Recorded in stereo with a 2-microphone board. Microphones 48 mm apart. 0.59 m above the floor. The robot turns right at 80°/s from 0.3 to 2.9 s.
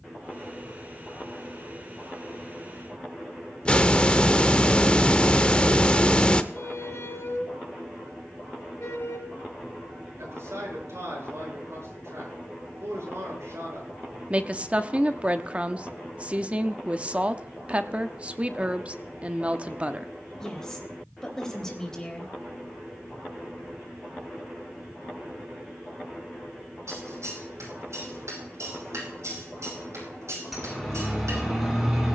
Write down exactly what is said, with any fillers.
At the sight of Taj lying across the track, Fuller's arm shot up. Make a stuffing of breadcrumbs, seasoning with salt, pepper, sweet herbs, and melted butter. Yes, but listen to me, dear.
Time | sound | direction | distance
3.6 | a hiss | 25° left (ahead or behind) | 0.8 m
6.5 | a squeak | 75° left (ahead or behind) | 3 m
10.2 | a man speaking | 75° right (ahead or behind) | 7.5 m
14.3 | a woman speaking | 30° right (ahead or behind) | 0.8 m
20.4 | a woman speaking | 10° left (ahead or behind) | 3.5 m
26.9 | scissors | 80° right | 6.5 m
30.5 | a siren | 5° right (ahead or behind) | 7.5 m